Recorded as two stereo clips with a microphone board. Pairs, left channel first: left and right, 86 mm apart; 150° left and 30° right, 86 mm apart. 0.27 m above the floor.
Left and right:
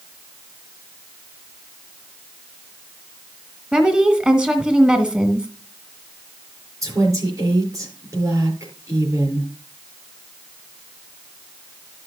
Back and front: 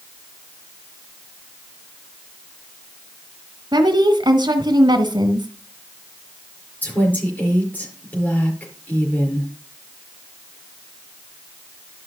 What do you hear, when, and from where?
3.7 s a woman speaking: 10° right, 2 m
6.8 s a woman speaking: 140° right, 4.5 m